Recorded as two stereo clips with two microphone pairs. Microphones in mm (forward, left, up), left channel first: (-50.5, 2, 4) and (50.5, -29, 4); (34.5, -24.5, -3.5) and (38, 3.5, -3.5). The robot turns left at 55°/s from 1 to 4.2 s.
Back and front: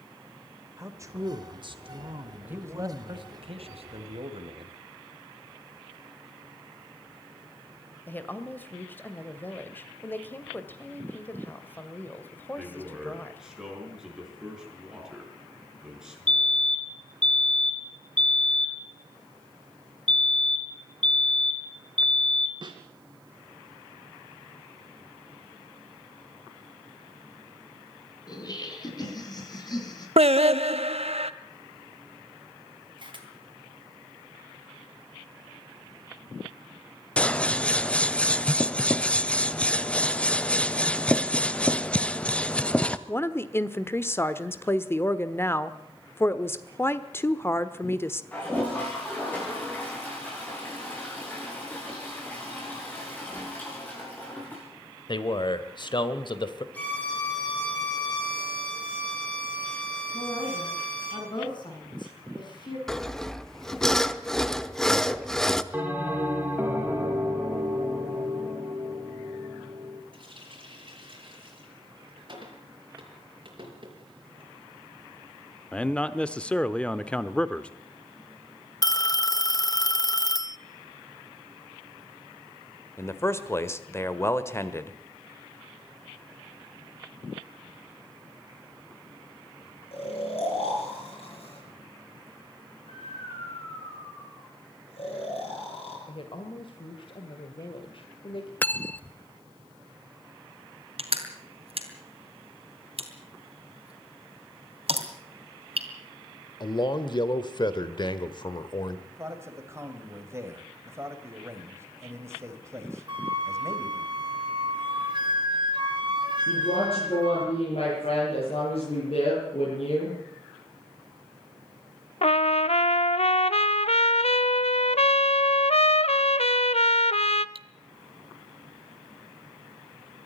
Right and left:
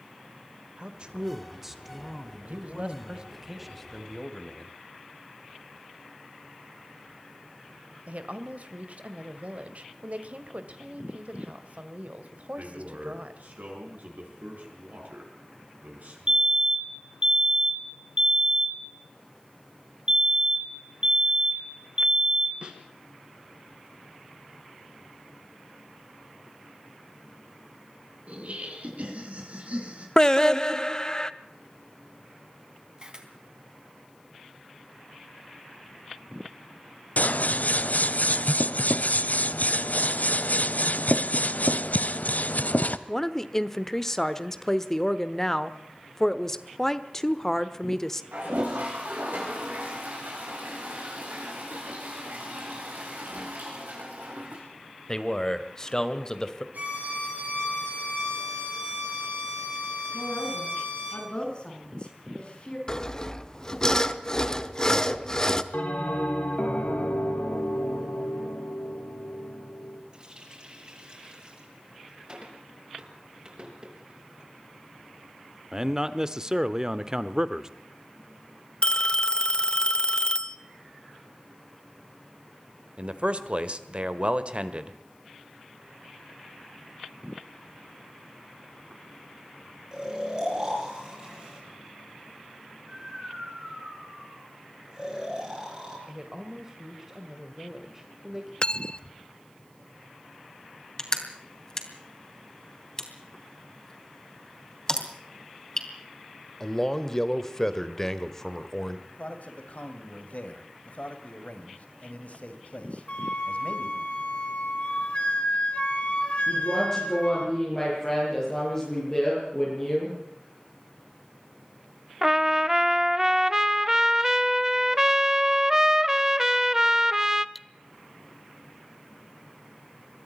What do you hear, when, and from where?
0.8 s a man speaking: 35° left, 1.2 m; by 3.4 s 95° right, 1.2 m
2.4 s a man speaking: 60° left, 2 m; by 4.8 s 40° right, 2 m
8.1 s a woman speaking: 95° left, 1.8 m
12.6 s a man speaking: 65° left, 6.5 m
16.3 s a fire alarm: 95° left, 2 m
22.6 s a snare drum: 25° left, 2.5 m
28.3 s laughter: 115° left, 5 m
30.2 s singing: 35° right, 0.7 m
33.0 s a camera shutter: 20° left, 3.5 m
37.2 s scissors: 120° right, 0.7 m
43.1 s a woman speaking: 160° right, 1.0 m
48.3 s a toilet flushing: 90° left, 7 m
55.1 s a man speaking: 165° right, 1.6 m
56.7 s a violin: 85° left, 9 m
60.1 s a woman speaking: 155° right, 6 m
62.9 s sawing: 115° right, 0.9 m
65.7 s a bell: 90° right, 2.5 m
70.1 s a running tap: 25° left, 5 m
75.7 s a man speaking: 100° left, 0.8 m
78.8 s a phone ringing: 150° right, 0.6 m
83.0 s a man speaking: 105° left, 1.5 m
89.9 s snoring: 140° left, 8.5 m
96.1 s a woman speaking: 150° left, 2.0 m
98.6 s cutlery clinking: 130° right, 0.5 m
101.0 s crushing: 35° right, 3 m
106.6 s a man speaking: 170° right, 1.5 m
109.1 s a man speaking: 80° right, 2.5 m
113.1 s a flute: 60° right, 2.5 m
116.5 s a woman speaking: 170° right, 9 m
122.2 s a trumpet: 150° left, 0.5 m
127.5 s cutlery clinking: 15° right, 0.7 m